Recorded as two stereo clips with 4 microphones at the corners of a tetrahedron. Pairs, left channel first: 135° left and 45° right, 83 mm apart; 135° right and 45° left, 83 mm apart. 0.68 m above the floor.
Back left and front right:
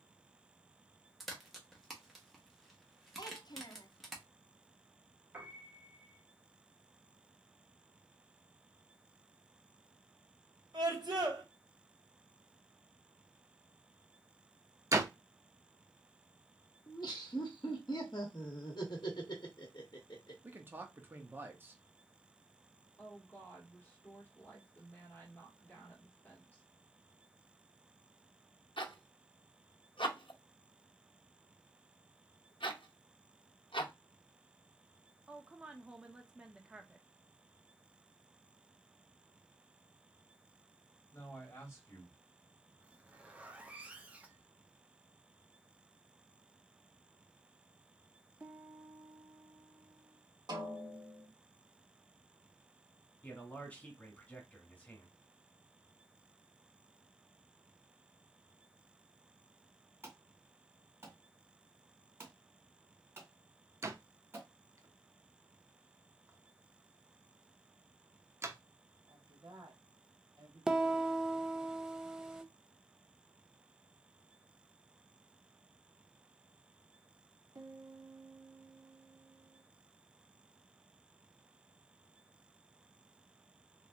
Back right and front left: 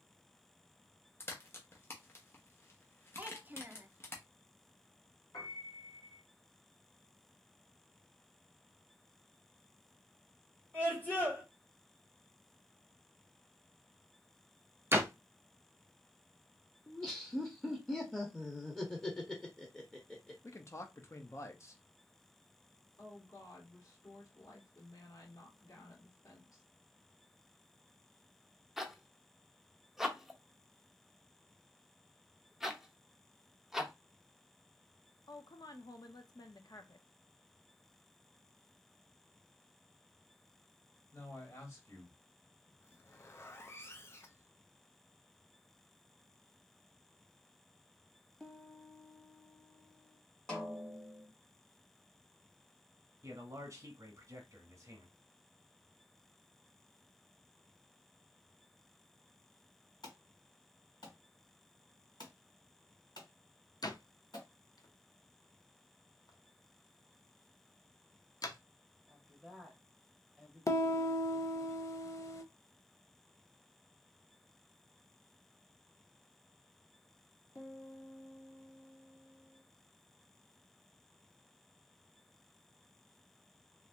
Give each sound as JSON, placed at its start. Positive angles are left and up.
{"t": 1.2, "sound": "a crack", "azimuth_deg": -135, "distance_m": 1.1}
{"t": 3.2, "sound": "a child speaking", "azimuth_deg": 110, "distance_m": 0.5}
{"t": 5.3, "sound": "a piano", "azimuth_deg": -105, "distance_m": 1.9}
{"t": 10.7, "sound": "a scream", "azimuth_deg": -70, "distance_m": 1.8}
{"t": 14.9, "sound": "a door slam", "azimuth_deg": -10, "distance_m": 0.7}
{"t": 16.9, "sound": "laughter", "azimuth_deg": 150, "distance_m": 0.9}
{"t": 20.4, "sound": "a man speaking", "azimuth_deg": -95, "distance_m": 0.8}
{"t": 23.0, "sound": "a woman speaking", "azimuth_deg": -165, "distance_m": 1.5}
{"t": 28.8, "sound": "a zipper", "azimuth_deg": 130, "distance_m": 0.6}
{"t": 35.3, "sound": "a woman speaking", "azimuth_deg": -120, "distance_m": 0.8}
{"t": 41.1, "sound": "a man speaking", "azimuth_deg": -175, "distance_m": 1.8}
{"t": 42.8, "sound": "a zipper", "azimuth_deg": -105, "distance_m": 0.6}
{"t": 48.4, "sound": "a piano", "azimuth_deg": -65, "distance_m": 0.8}
{"t": 50.5, "sound": "a snare drum", "azimuth_deg": -55, "distance_m": 1.5}
{"t": 53.2, "sound": "a man speaking", "azimuth_deg": 70, "distance_m": 1.4}
{"t": 60.0, "sound": "an alarm", "azimuth_deg": -105, "distance_m": 2.0}
{"t": 63.8, "sound": "a door slam", "azimuth_deg": -100, "distance_m": 0.6}
{"t": 69.1, "sound": "a woman speaking", "azimuth_deg": -45, "distance_m": 1.4}
{"t": 70.7, "sound": "a piano", "azimuth_deg": -125, "distance_m": 0.5}
{"t": 77.5, "sound": "a piano", "azimuth_deg": -85, "distance_m": 1.2}